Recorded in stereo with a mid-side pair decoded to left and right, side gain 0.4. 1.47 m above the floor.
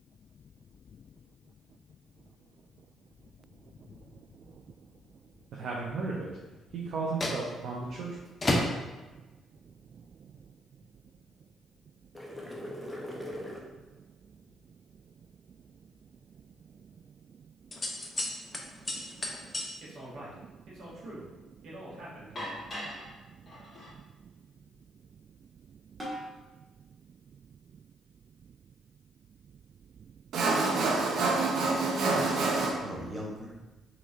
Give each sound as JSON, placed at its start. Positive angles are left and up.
{"t": 5.5, "sound": "a man speaking", "azimuth_deg": -70, "distance_m": 0.5}
{"t": 7.2, "sound": "a microwave", "azimuth_deg": 25, "distance_m": 0.6}
{"t": 12.2, "sound": "boiling", "azimuth_deg": 5, "distance_m": 0.8}
{"t": 17.7, "sound": "scissors", "azimuth_deg": 25, "distance_m": 0.6}
{"t": 19.8, "sound": "a man speaking", "azimuth_deg": -65, "distance_m": 1.4}
{"t": 22.4, "sound": "dishes clattering", "azimuth_deg": 30, "distance_m": 2.0}
{"t": 26.0, "sound": "a snare drum", "azimuth_deg": -20, "distance_m": 1.3}
{"t": 30.3, "sound": "sawing", "azimuth_deg": -70, "distance_m": 0.6}
{"t": 32.8, "sound": "a man speaking", "azimuth_deg": -25, "distance_m": 0.9}